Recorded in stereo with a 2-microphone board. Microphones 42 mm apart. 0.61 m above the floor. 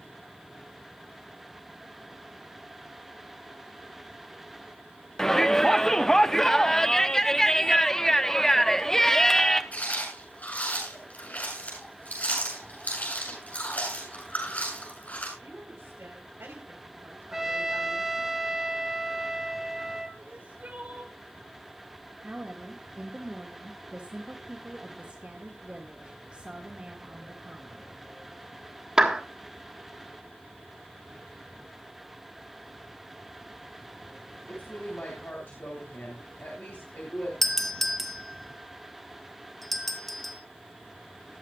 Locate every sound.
5.2 s a shout: 10° left (ahead or behind), 0.7 m
9.7 s chewing: 40° left (ahead or behind), 7 m
15.4 s a woman speaking: 70° right (ahead or behind), 4 m
17.3 s a trumpet: 10° right (ahead or behind), 1.4 m
20.2 s crying: 40° right (ahead or behind), 2.0 m
22.2 s a woman speaking: 30° right (ahead or behind), 1.7 m
29.0 s a clap: 15° right (ahead or behind), 1.7 m
34.5 s a woman speaking: 60° left (ahead or behind), 4 m
37.4 s a doorbell: 5° left (ahead or behind), 1.3 m